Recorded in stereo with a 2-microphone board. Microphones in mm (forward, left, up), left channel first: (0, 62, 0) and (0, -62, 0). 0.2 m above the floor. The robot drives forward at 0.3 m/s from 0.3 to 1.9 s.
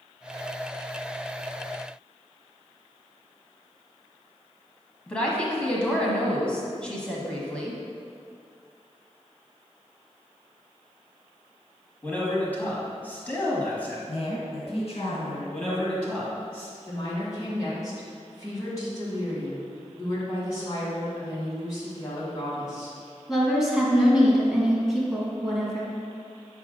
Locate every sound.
5.1 s a woman speaking: 10° left (ahead or behind), 1.0 m
12.0 s a man speaking: 15° left (ahead or behind), 1.3 m
14.1 s a woman speaking: 55° left (ahead or behind), 2.0 m
15.5 s a man speaking: 5° left (ahead or behind), 2 m
16.9 s a woman speaking: 30° left (ahead or behind), 1.6 m
23.3 s a woman speaking: centre (ahead or behind), 1.6 m